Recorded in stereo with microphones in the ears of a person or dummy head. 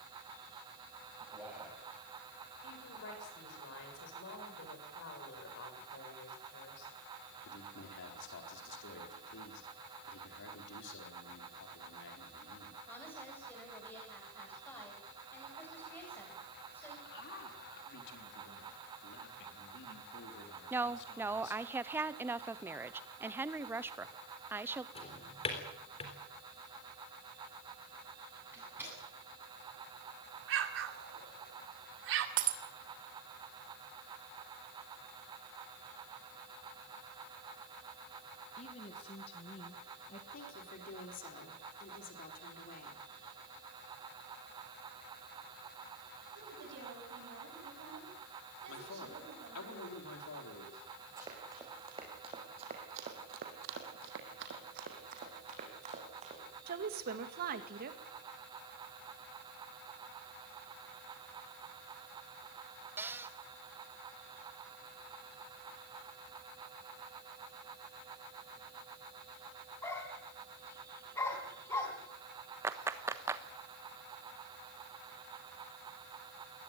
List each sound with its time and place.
1.2 s a man speaking: 10° right (ahead or behind), 8.5 m
2.6 s a woman speaking: 65° left (ahead or behind), 7.5 m
7.5 s a man speaking: 70° left (ahead or behind), 4 m
12.9 s a woman speaking: 10° left (ahead or behind), 8 m
17.1 s a man speaking: 65° left (ahead or behind), 4 m
20.7 s a woman speaking: 10° right (ahead or behind), 0.9 m
24.9 s a drawer: 30° left (ahead or behind), 3.5 m
28.5 s a door slam: 15° right (ahead or behind), 9 m
30.5 s an explosion: 60° right (ahead or behind), 2 m
32.4 s breaking glass: 45° right (ahead or behind), 2.5 m
38.6 s a woman speaking: 35° left (ahead or behind), 2 m
40.3 s a woman speaking: 45° left (ahead or behind), 4 m
46.3 s a woman speaking: 65° right (ahead or behind), 9.5 m
48.7 s a man speaking: 80° left, 4 m
51.2 s running footsteps: 20° right (ahead or behind), 4.5 m; by 56.4 s 35° right (ahead or behind), 4.5 m
56.7 s a woman speaking: 50° right (ahead or behind), 2 m
63.0 s a cupboard door: 10° right (ahead or behind), 1.1 m
69.8 s a dog barking: 15° left (ahead or behind), 4 m
72.6 s a clap: 15° right (ahead or behind), 1.2 m